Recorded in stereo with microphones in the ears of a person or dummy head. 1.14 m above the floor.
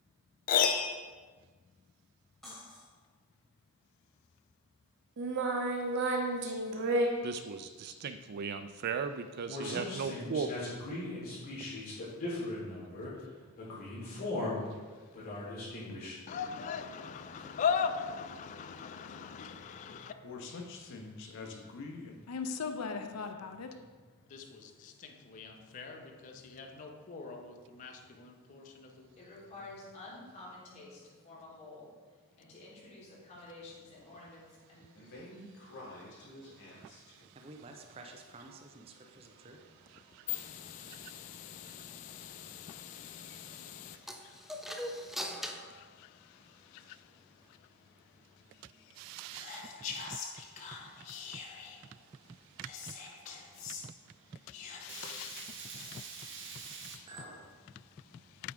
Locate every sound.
0.5 s a piano: 40° left (ahead or behind), 0.6 m
2.4 s cutlery clinking: 5° left (ahead or behind), 3 m
5.2 s singing: 60° right (ahead or behind), 1.1 m
7.2 s a man speaking: 50° right (ahead or behind), 0.5 m
9.5 s a man speaking: 45° left (ahead or behind), 4 m
16.3 s a shout: 40° left (ahead or behind), 0.6 m
20.2 s a man speaking: 65° left (ahead or behind), 1.3 m
22.3 s a woman speaking: 75° left (ahead or behind), 0.9 m
24.3 s a man speaking: 45° left (ahead or behind), 1.4 m
29.2 s a woman speaking: 40° left (ahead or behind), 3.5 m
34.9 s a man speaking: 70° left (ahead or behind), 4 m
37.4 s a man speaking: 30° right (ahead or behind), 0.7 m
40.3 s a hiss: 45° left (ahead or behind), 0.5 m
44.1 s a chime: centre (ahead or behind), 0.7 m
49.3 s whispering: 45° left (ahead or behind), 2 m
54.9 s frying: 55° right (ahead or behind), 0.9 m
57.1 s a clink: 30° right (ahead or behind), 1.7 m